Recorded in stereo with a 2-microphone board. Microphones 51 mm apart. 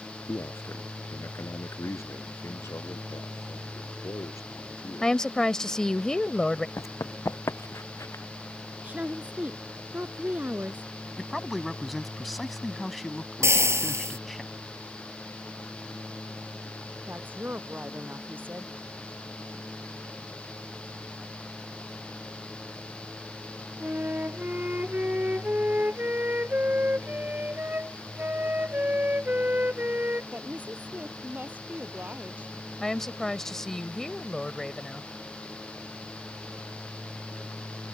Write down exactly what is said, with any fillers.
Too often, in economic reasoning, things are implied from the employer's point of view. I am surprised to see you here, Lord Ra- She doesn't sleep. Not three hours. It probably represents precisely how she looked when she finished her check. That's Europe right enough, he said. But Missus Smith must be obliged. I am surprised to see you here, Lord Ravenel.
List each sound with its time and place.
0.3 s a man speaking: 55° left (ahead or behind); by 5.2 s 80° left
5.0 s a woman speaking: 10° left (ahead or behind)
6.8 s running footsteps: 80° left
8.8 s a woman speaking: 35° right (ahead or behind)
11.2 s a man speaking: centre (ahead or behind)
13.4 s frying: 65° right (ahead or behind)
17.1 s a woman speaking: 40° right (ahead or behind)
23.8 s a flute: 35° right (ahead or behind)
30.3 s a woman speaking: 35° right (ahead or behind)
32.8 s a woman speaking: 5° left (ahead or behind)